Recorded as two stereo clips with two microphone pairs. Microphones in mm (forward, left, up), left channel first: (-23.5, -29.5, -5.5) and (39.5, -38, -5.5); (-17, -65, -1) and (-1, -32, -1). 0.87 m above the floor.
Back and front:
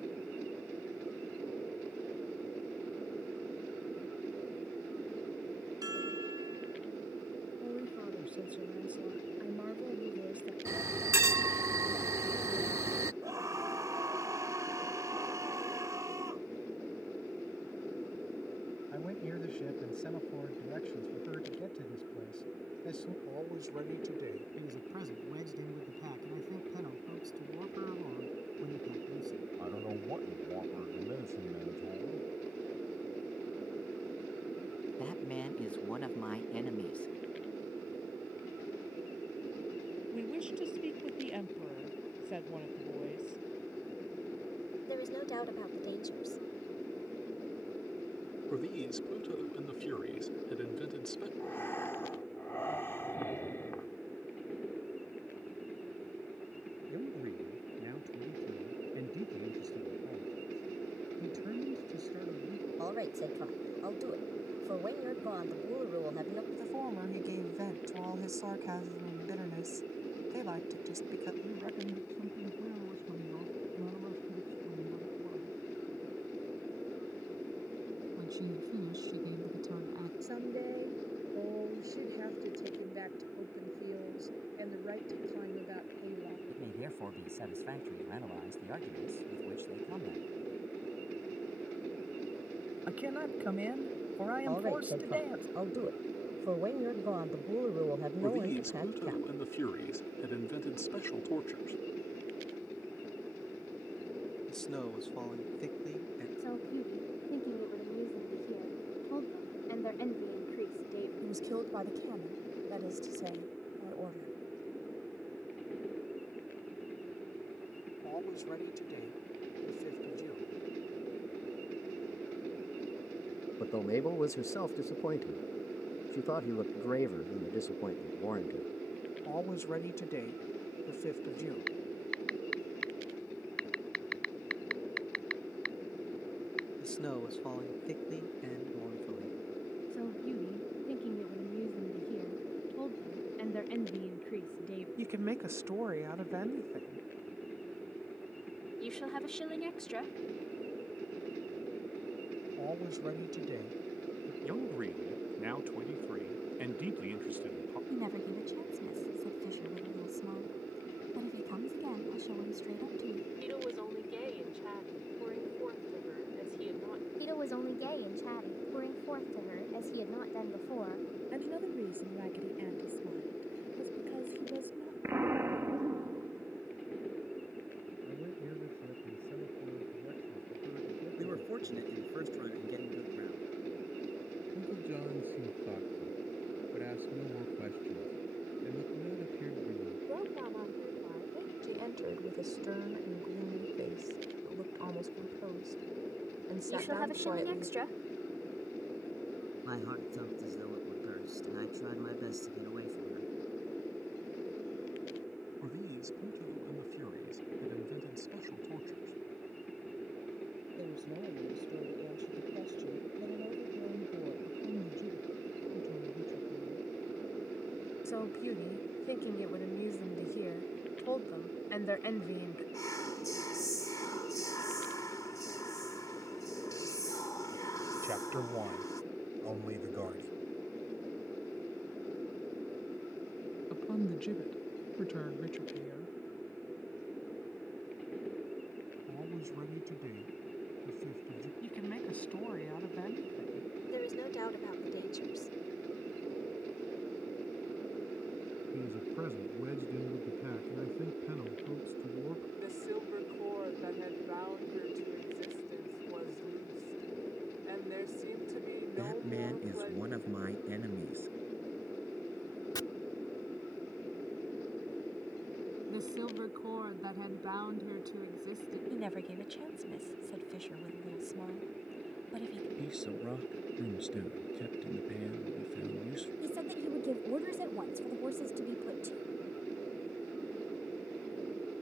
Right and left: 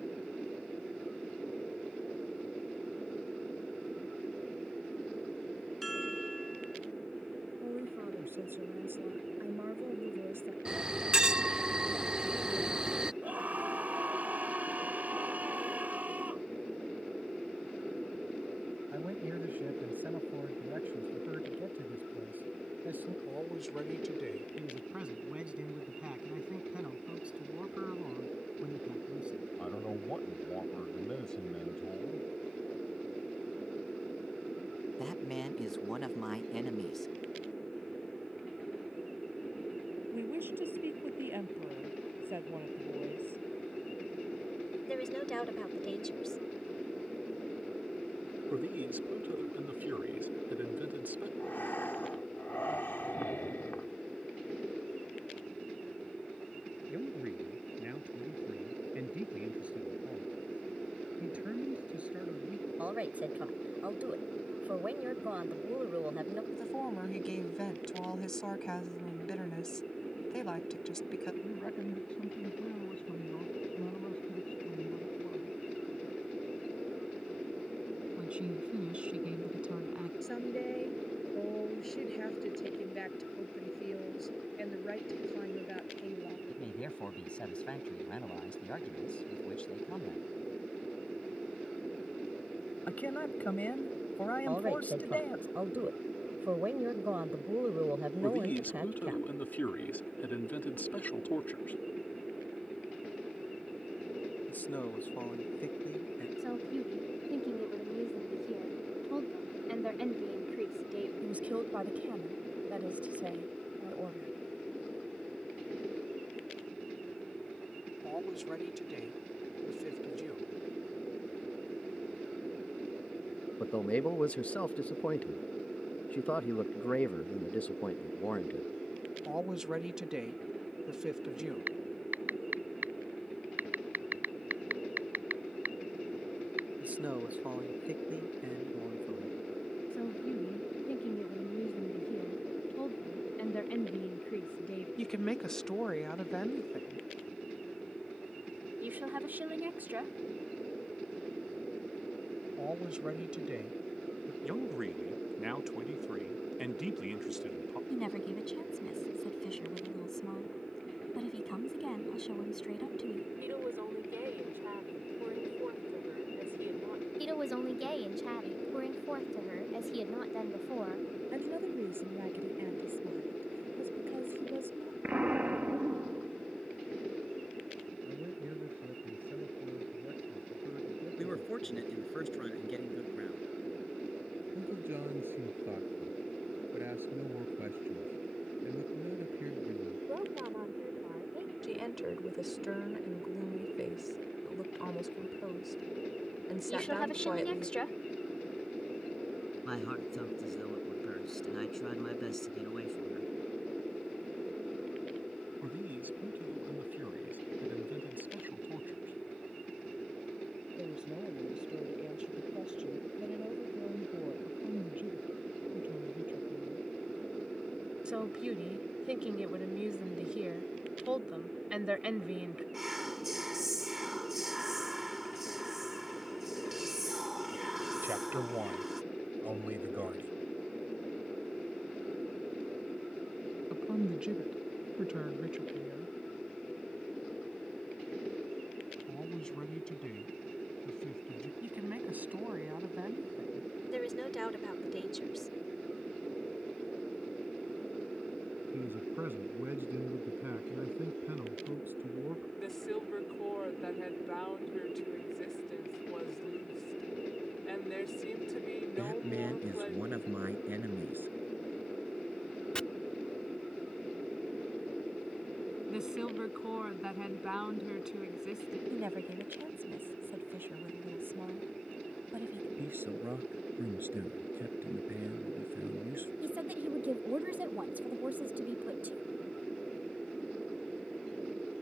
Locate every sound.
5.8 s a chime: 30° right
7.6 s a woman speaking: 60° left
10.7 s a bell: 5° right
13.2 s a scream: 25° left
18.9 s a man speaking: 95° left
23.2 s a man speaking: 25° right
24.6 s a man speaking: 5° left
29.6 s a man speaking: 50° right
35.0 s a man speaking: 165° right
40.1 s a woman speaking: 70° left
44.9 s a woman speaking: 170° left
48.5 s a man speaking: 90° left
51.4 s breathing: 135° right
56.9 s a man speaking: 10° left
62.8 s a woman speaking: 20° left
66.5 s a woman speaking: 45° right
71.4 s a man speaking: 55° right
78.2 s a woman speaking: 5° left
80.2 s a woman speaking: 35° right
86.5 s a man speaking: 60° right
92.9 s a man speaking: 75° right
94.5 s a woman speaking: 30° left
98.2 s a man speaking: 145° right
104.5 s a man speaking: 110° right
106.4 s a woman speaking: 145° left
111.2 s a woman speaking: 15° left
118.0 s a man speaking: 155° left
123.6 s a man speaking: 155° right
129.2 s a man speaking: 135° left
131.7 s typing on a keyboard: 100° left
136.8 s a man speaking: 95° left
139.9 s a woman speaking: 125° right
145.0 s a woman speaking: 45° right
148.8 s a woman speaking: 90° left
152.6 s a man speaking: straight ahead
154.4 s a man speaking: 5° right
157.9 s a woman speaking: 40° right
163.4 s a woman speaking: 65° left
167.2 s a woman speaking: 155° left
171.3 s a woman speaking: 55° left
175.0 s an explosion: 30° left
178.1 s a man speaking: 45° left
181.2 s a man speaking: 35° right
184.6 s a man speaking: 50° left
190.1 s a woman speaking: 35° left
191.6 s a woman speaking: 25° right
196.7 s a woman speaking: 50° right
199.7 s a man speaking: 35° right
205.6 s a man speaking: 30° left
210.8 s a woman speaking: straight ahead
214.4 s a woman speaking: 20° left
218.1 s a woman speaking: 130° left
222.7 s whispering: 145° left
228.0 s a man speaking: 35° left
233.7 s a woman speaking: 100° left
239.1 s a man speaking: 50° right
241.6 s a woman speaking: 105° left
243.9 s a woman speaking: 160° left
248.7 s a man speaking: 45° left
252.6 s a woman speaking: 35° right
259.0 s a man speaking: 45° left
262.8 s chopping: straight behind
265.9 s a woman speaking: 10° right
268.9 s a woman speaking: 75° left
272.8 s a man speaking: 70° left
276.4 s a woman speaking: 35° left